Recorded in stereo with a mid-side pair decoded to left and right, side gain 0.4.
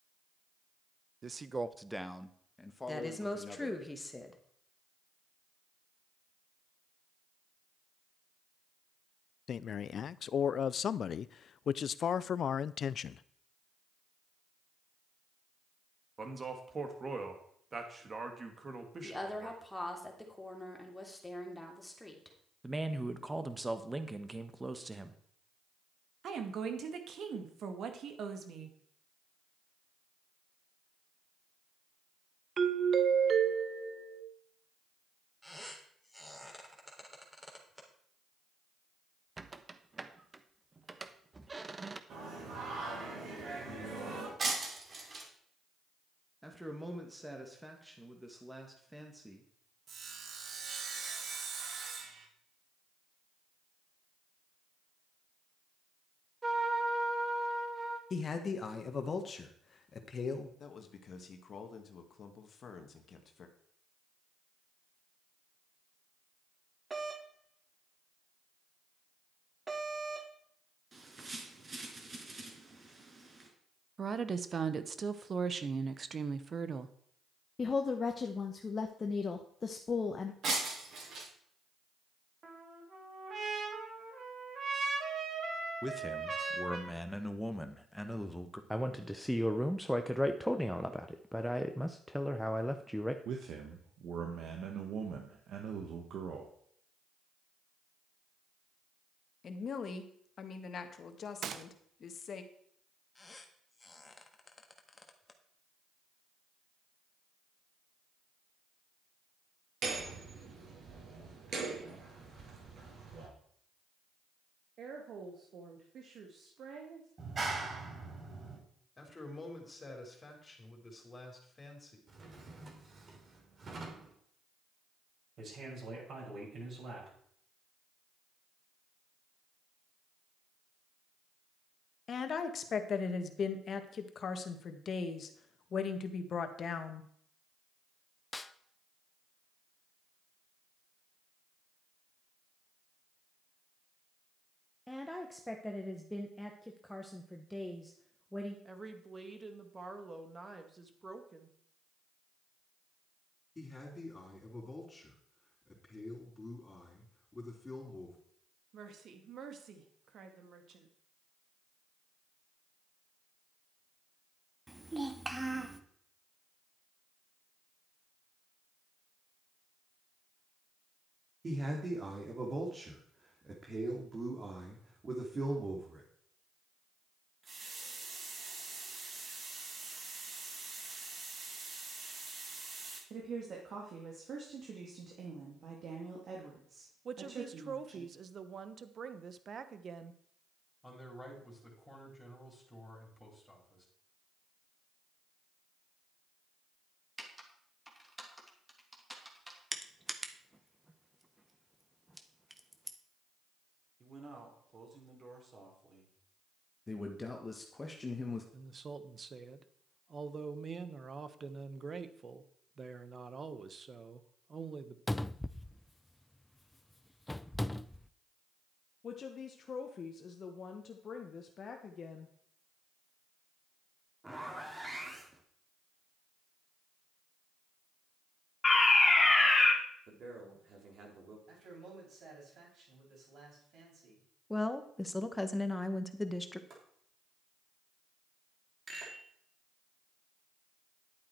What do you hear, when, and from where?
1.2 s a man speaking: 40° right, 0.9 m; by 3.8 s 35° left, 2.5 m
2.9 s a woman speaking: 15° left, 2 m
9.5 s a man speaking: 60° left, 0.5 m
16.2 s a man speaking: 35° right, 2.5 m
19.0 s a woman speaking: 15° left, 3.5 m
22.6 s a man speaking: 15° right, 1.4 m
26.2 s a woman speaking: 65° right, 2.0 m
32.6 s a doorbell: 45° right, 1.1 m
35.4 s a squeak: 5° left, 3.5 m
39.4 s a squeak: 25° right, 1.1 m
42.1 s singing: 65° right, 7 m
44.4 s breaking glass: 40° right, 5 m
46.4 s a man speaking: 5° right, 2 m
49.9 s sawing: 65° right, 2 m
56.4 s a trumpet: 25° right, 2.5 m
58.1 s a man speaking: 45° left, 1.6 m
60.6 s a man speaking: 60° left, 1.6 m
66.9 s a doorbell: 30° right, 1.7 m
70.9 s a bird: 35° right, 4 m
74.0 s a woman speaking: 45° right, 1.0 m
77.6 s a woman speaking: 40° left, 1.0 m
80.4 s breaking glass: 70° right, 7 m
82.4 s a trumpet: 45° right, 3 m
85.8 s a man speaking: 5° left, 1.6 m
88.7 s a man speaking: 5° left, 0.8 m
93.2 s a man speaking: 70° right, 1.4 m
99.4 s a woman speaking: 55° left, 1.6 m
101.4 s a gunshot: 65° right, 1.0 m
103.2 s a squeak: 25° left, 1.7 m
109.8 s hammering: 60° right, 5.5 m
114.8 s a woman speaking: 70° right, 1.8 m
117.2 s a clap: 40° right, 5.5 m
119.0 s a man speaking: 30° left, 4 m
122.1 s a drawer: 45° right, 3.5 m
125.4 s a man speaking: 60° right, 6 m
132.1 s a woman speaking: 55° left, 1.6 m
138.3 s a snare drum: 25° left, 0.7 m
144.9 s a woman speaking: 10° left, 1.5 m
148.7 s a woman speaking: 25° right, 2 m
153.6 s a man speaking: 30° left, 4.5 m
158.7 s a woman speaking: 65° right, 2 m
164.7 s a child speaking: 15° right, 2 m
171.4 s a man speaking: 35° right, 2.5 m
177.4 s a running tap: 45° right, 5.5 m
183.1 s a woman speaking: 60° right, 2.5 m
187.1 s a woman speaking: 55° right, 1.1 m
190.8 s a man speaking: 5° left, 4.5 m
197.2 s typing on a keyboard: 10° right, 2.5 m
199.7 s crushing: 15° right, 1.4 m
204.0 s a man speaking: 45° right, 4.5 m
206.9 s a man speaking: 30° left, 1.6 m
208.5 s a man speaking: 40° right, 1.3 m
215.1 s a cupboard door: 15° left, 0.5 m
219.0 s a woman speaking: 55° left, 1.2 m
224.2 s a zipper: 20° right, 3 m
228.6 s a fire alarm: 30° left, 3.5 m
230.1 s a man speaking: 60° right, 4 m
231.5 s a man speaking: 65° right, 8 m
234.5 s a woman speaking: 15° left, 1.5 m
236.7 s chopping: 55° right, 6.5 m
238.9 s a rattle: 40° right, 5 m